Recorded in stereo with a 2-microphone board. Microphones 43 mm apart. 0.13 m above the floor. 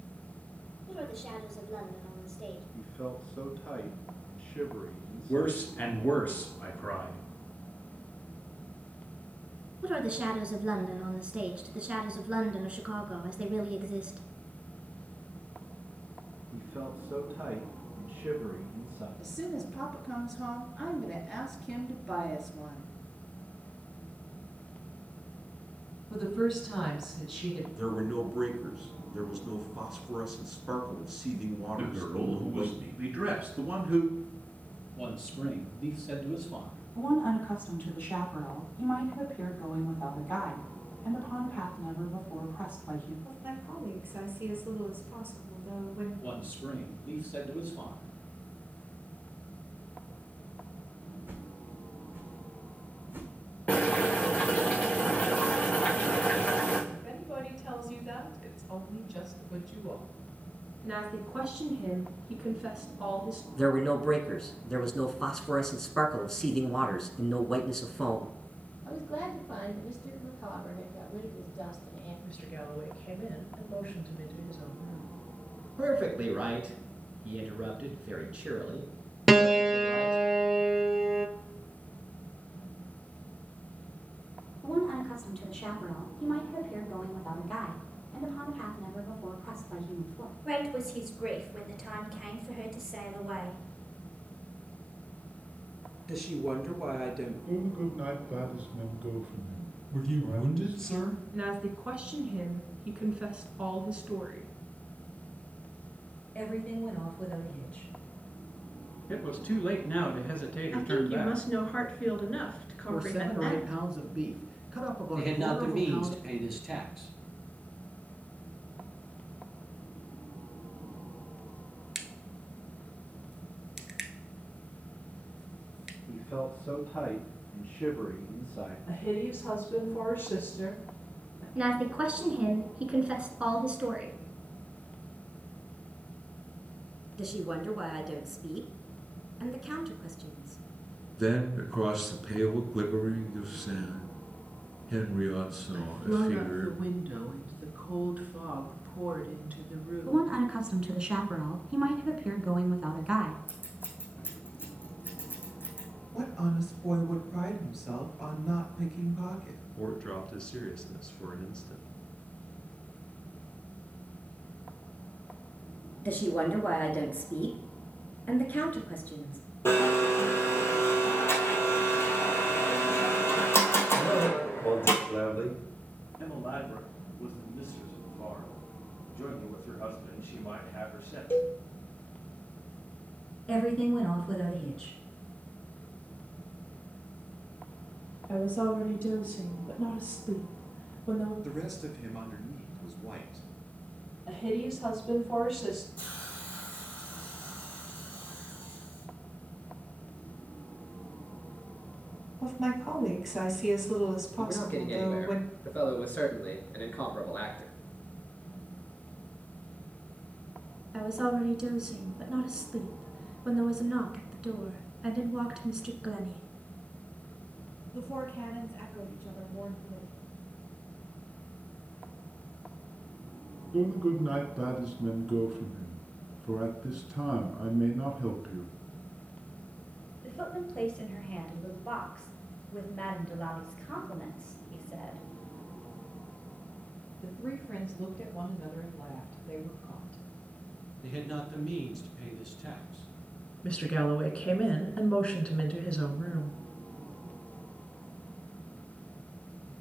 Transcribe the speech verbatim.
What are the shadows of London on the stage? He felt so tight, shivery. Worse and worse, I cried. What are the shadows of London on the stage to the shadows of London or Chicago as they really exist? He felt so tight and shivery inside. As soon as Papa comes home, I'm going to ask him to buy us one. For the first time since she had... There were no breakers. There was no phosphorescent sparkle of seething water. The girl who was neatly dressed, the one who... One spring, Leaf said to his father, one unaccustomed to the chaparral, he might have appeared going without a guide, and upon a path never before pressed by him. Of my colleagues, I see as little as possible, though when... One spring, Leaf said to his father, if anybody tells you that, it's only just to put you off. And as they questioned him, he confessed all his... There were no breakers. There was no phosphorescent sparkle of seething waters, and no whiteness of foam. I was glad to find that Mister Micawber had got rid of his dust and ant. Mister Galloway came in and motioned him into his own room. Perfectly right, he interrupted very cheerily. One unaccustomed to the chaparral, he might have appeared going without a guide, and upon a path never before pressed by human foot. Great was his grief when the time came for her to sail away. Does she wonder why I don't? Whom good night baddest men go from him? Were you wounded, sir? And as they questioned him, he confessed all his story. Everything went off without a hitch. It was too late now to hesitate or turn back. I think you must know Hartfield enough to comprehend that. For seven or eight pounds of beef, cut up about. They had not the means to pay this tax. He felt so tight and shivery inside. A hideous husband for her sister. And as they questioned him, he confessed all his story. Does she wonder why I don't speak? And the counter questions. Then, across the pale glimmering of sand, Henriot saw a figure. Flung out the window into the cold fog poured into the room. The one unaccustomed to the chaparral, he might have appeared going without a guide. What honest boy would pride himself on not picking pocket? Fort dropped his seriousness for an instant. Does she wonder why I don't speak? And the counter questions. Hello, Dick loudly. Emma Ladbroke was the mistress of the farm. Jointly with her husband, she might have her set. Everything went off without a hitch. I was already dozing, but not asleep, when the... The rest of him underneath was white. A hideous husband for her sister. Of my colleagues, I see as little as possible. We're not getting anywhere. When... The fellow was certainly an incomparable actor. I was already dozing, but not asleep, when there was a knock at the door, and in walked Mister Glennie. The four cannons echoed each other mournfully. Whom good night baddest men go from him, for at this time I may not help you. The footman placed in her hand a little box with Madame de Lally's compliments, he said. The three friends looked at one another and laughed. They were caught. They had not the means to pay this tax. Mister Galloway came in and motioned him into his own room.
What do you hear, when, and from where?
0.9 s a woman speaking: 5° left (ahead or behind), 2.5 m
2.7 s a man speaking: 20° left (ahead or behind), 2.0 m
5.3 s a man speaking: 40° left (ahead or behind), 1.9 m
9.8 s a woman speaking: 30° right (ahead or behind), 1.3 m
16.5 s a man speaking: 35° right (ahead or behind), 1.3 m
19.2 s a woman speaking: 5° left (ahead or behind), 2.5 m
26.1 s a woman speaking: 10° left (ahead or behind), 4 m
27.8 s a man speaking: 10° right (ahead or behind), 1.6 m
31.8 s a man speaking: 20° right (ahead or behind), 1.5 m
35.0 s a man speaking: 20° left (ahead or behind), 3 m
37.0 s a woman speaking: 40° left (ahead or behind), 4 m
43.2 s a woman speaking: 55° right (ahead or behind), 2.5 m
46.2 s a man speaking: 35° left (ahead or behind), 3.5 m
51.3 s a whoosh: 45° right (ahead or behind), 1.3 m
53.7 s boiling: 35° left (ahead or behind), 3 m
56.9 s a woman speaking: 5° left (ahead or behind), 3.5 m
60.8 s a woman speaking: 15° right (ahead or behind), 1.2 m
63.6 s a man speaking: 10° left (ahead or behind), 1.1 m
68.8 s a woman speaking: 30° left (ahead or behind), 3.5 m
72.2 s a woman speaking: 25° left (ahead or behind), 2 m
75.8 s a man speaking: 25° right (ahead or behind), 1.7 m
79.3 s a piano: centre (ahead or behind), 0.6 m
84.6 s a woman speaking: 20° left (ahead or behind), 3.5 m
90.5 s a woman speaking: 10° right (ahead or behind), 2.5 m
96.1 s a woman speaking: centre (ahead or behind), 2.0 m
97.5 s a man speaking: 25° right (ahead or behind), 1.9 m
99.9 s a man speaking: 10° left (ahead or behind), 3 m
101.3 s a woman speaking: 25° right (ahead or behind), 1.2 m
106.3 s a woman speaking: 30° left (ahead or behind), 2 m
109.1 s a man speaking: 35° left (ahead or behind), 1.6 m
110.7 s a woman speaking: 25° left (ahead or behind), 1.5 m
112.9 s a man speaking: 20° right (ahead or behind), 1.2 m
115.2 s a man speaking: 5° left (ahead or behind), 1.9 m
122.0 s a crack: 5° right (ahead or behind), 0.8 m
126.1 s a man speaking: 30° left (ahead or behind), 2.5 m
128.9 s a woman speaking: 55° left (ahead or behind), 3.5 m
131.6 s a woman speaking: 25° right (ahead or behind), 1.4 m
137.2 s a woman speaking: 5° right (ahead or behind), 1.2 m
141.2 s a man speaking: centre (ahead or behind), 1.4 m
145.7 s a woman speaking: 35° right (ahead or behind), 1.5 m
150.1 s a woman speaking: 20° right (ahead or behind), 1.1 m
153.5 s scissors: 55° left (ahead or behind), 4 m
156.1 s a woman speaking: 5° right (ahead or behind), 2.5 m
159.8 s a man speaking: 20° left (ahead or behind), 1.2 m
166.1 s a woman speaking: 40° left (ahead or behind), 1.7 m
169.7 s a blender: 70° left (ahead or behind), 1.5 m
173.9 s a man speaking: 50° left (ahead or behind), 3 m
176.2 s a man speaking: 45° left (ahead or behind), 3 m
181.3 s a cowbell: 55° left (ahead or behind), 1.3 m
183.5 s a woman speaking: 20° left (ahead or behind), 1.3 m
188.3 s a woman speaking: 35° left (ahead or behind), 3 m
191.4 s a man speaking: centre (ahead or behind), 2.5 m
194.3 s a woman speaking: 10° left (ahead or behind), 3.5 m
196.0 s a hiss: 35° left (ahead or behind), 3.5 m
202.4 s a woman speaking: centre (ahead or behind), 3 m
204.4 s a man speaking: 40° left (ahead or behind), 1.8 m
210.9 s a woman speaking: 15° right (ahead or behind), 1.3 m
217.9 s a woman speaking: 55° left (ahead or behind), 3 m
223.7 s a man speaking: 15° right (ahead or behind), 1.2 m
230.2 s a woman speaking: 25° left (ahead or behind), 2 m
237.2 s a woman speaking: 40° left (ahead or behind), 2.5 m
241.0 s a man speaking: 10° left (ahead or behind), 1.9 m
243.6 s a woman speaking: 25° left (ahead or behind), 1.1 m